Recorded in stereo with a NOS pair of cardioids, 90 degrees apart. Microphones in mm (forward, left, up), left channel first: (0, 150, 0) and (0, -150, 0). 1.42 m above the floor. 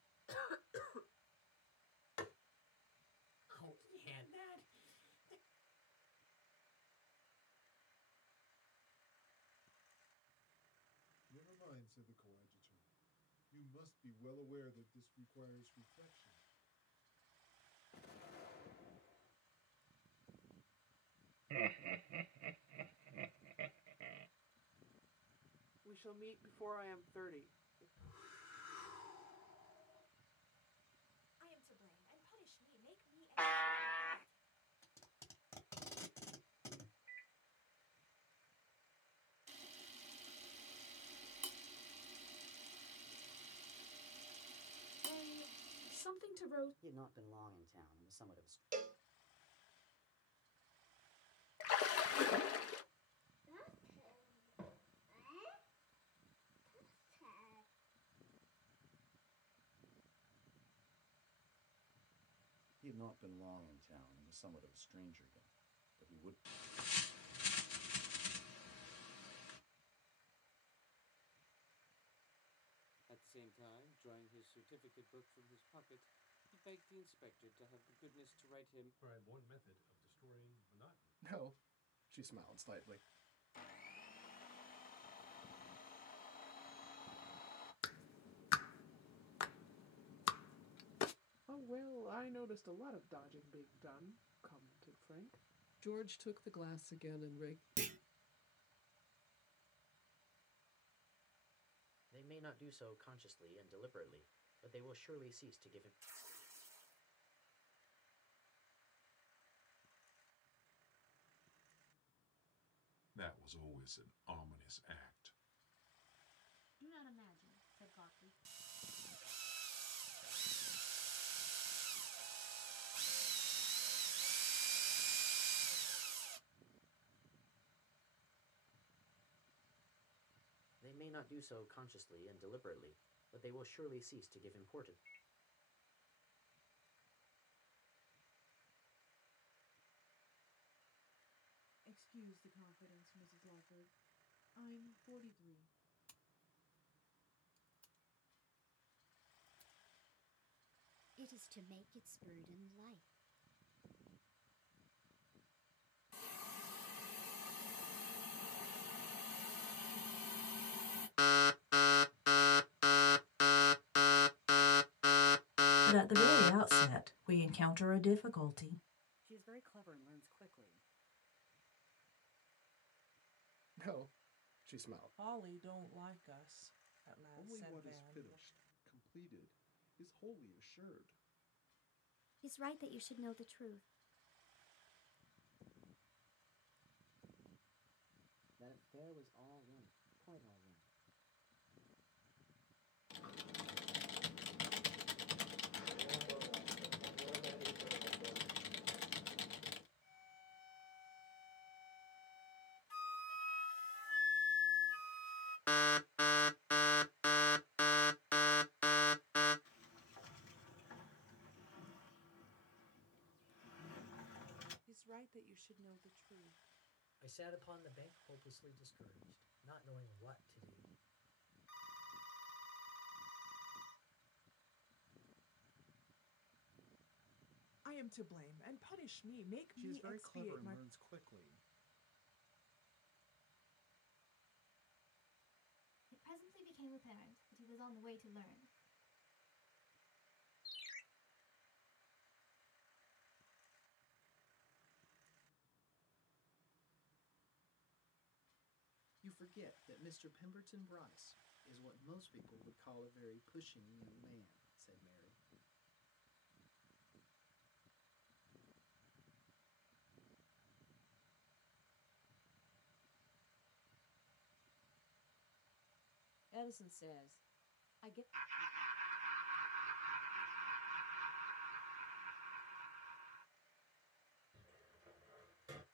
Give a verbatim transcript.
Oh, yeah, that. Never mind, said the coadjutor. You must be well aware that this requires reflection. We shall meet before I am thirty. I am to blame, and punish me, make me angry. Something to roast. He had not been long in town and was somewhat of a... He had not been long in town and was somewhat of a stranger again, but he would... At the same time, drawing his certificate book from his pocket, he begged the inspector to have the goodness to write him... Describe one method of destroying monotony. No. She smiled slightly. Oh, well, I noticed a lot of dodging being done, commented Frank. George took the glass again and raked... They may not do so consciously and deliberately, but they will surely cease to give him... That was always an ominous act. Do not imagine, said Godfrey. They may not do so consciously and deliberately, but they will surely cease to give importance. Excuse the confidence, Missus Lawford. I'm forty-three. It is to make its burden light. But at the very outset, we encounter a difficulty. She is very clever and learns quickly. No, she smiled. Holly don't like us, at last Only said what Van. Is finished, completed, is wholly assured. It's right that you should know the truth. That affair was all one, quite all one. It's right that you should know the truth. I sat upon the bank hopelessly discouraged, not knowing what to do. I am to blame, and punish me, make she me She is very clever and my... learns quickly. It presently became apparent that he was on the way to learn. You forget that Mister Pemberton Bryce is what most people would call a very pushing young man, said Mary. Edison says, I get...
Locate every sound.
0.3 s a cough: 50° left, 1.2 m
2.2 s tapping: 55° left, 0.8 m
3.5 s laughter: 50° left, 1.4 m
11.3 s a man speaking: 40° left, 1.1 m
17.9 s an explosion: 35° left, 0.9 m
21.5 s laughter: 65° right, 0.6 m
25.9 s a woman speaking: 5° left, 0.9 m
28.0 s a whoosh: 65° left, 1.4 m
31.4 s a woman speaking: 65° left, 1.4 m
33.4 s a buzzer: 5° left, 0.7 m
34.8 s tape being pulled: 10° left, 1.1 m
37.1 s a microwave: 10° right, 0.8 m
39.5 s a camera shutter: 20° right, 1.0 m
45.0 s a woman speaking: 45° left, 1.2 m
46.8 s a man speaking: 10° right, 0.9 m
48.7 s a cowbell: 25° right, 0.6 m
51.6 s a splash: 55° left, 0.6 m
53.5 s a child speaking: 5° right, 1.1 m
62.8 s a man speaking: 25° right, 0.8 m
66.5 s a bird: 55° left, 1.3 m
73.1 s a man speaking: 20° left, 0.8 m
79.0 s a man speaking: 55° left, 1.4 m
81.2 s a man speaking: 35° right, 0.9 m
83.5 s a blender: 30° left, 0.5 m
87.8 s a clap: 65° left, 0.6 m
91.5 s a woman speaking: 10° right, 0.6 m
95.8 s a woman speaking: 35° left, 0.6 m
97.8 s a clunk: 25° right, 0.6 m
102.1 s a man speaking: 5° right, 1.0 m
106.0 s tearing paper: 10° right, 0.8 m
113.2 s a man speaking: 50° left, 1.4 m
116.8 s a woman speaking: 60° left, 1.5 m
118.5 s a drill: 65° right, 0.7 m
130.8 s a man speaking: 10° left, 0.9 m
135.1 s a microwave: 40° left, 0.9 m
141.8 s a woman speaking: 30° left, 0.7 m
146.1 s scissors: 5° left, 0.8 m
151.2 s a woman speaking: 30° right, 0.5 m
156.1 s a hiss: 60° left, 1.5 m
161.2 s an alarm: 55° left, 0.8 m
165.9 s a woman speaking: 50° left, 1.4 m
169.2 s a man speaking: 5° right, 0.6 m
173.8 s a man speaking: 35° right, 0.7 m
175.2 s a woman speaking: 40° right, 0.8 m
177.4 s a man speaking: 35° left, 0.7 m
182.4 s a woman speaking: 45° left, 0.6 m
188.6 s a man speaking: 15° right, 0.5 m
193.1 s typing on a keyboard: 50° left, 0.7 m
200.0 s a violin: 55° left, 1.6 m
202.9 s a flute: 65° left, 1.4 m
205.7 s an alarm: 5° left, 0.8 m
209.7 s a sliding door: 50° left, 1.0 m
214.9 s a woman speaking: 30° right, 0.7 m
217.2 s a man speaking: 55° left, 1.2 m
221.7 s a phone ringing: 60° left, 1.3 m
227.8 s a woman speaking: 40° left, 0.6 m
229.8 s a man speaking: 45° right, 0.7 m
236.1 s a woman speaking: 60° left, 1.5 m
240.7 s a ringtone: 55° left, 1.3 m
249.2 s a man speaking: 45° left, 0.8 m
266.5 s a woman speaking: 50° left, 0.7 m
268.3 s laughter: 25° right, 1.1 m
274.5 s a cupboard door: 10° right, 1.1 m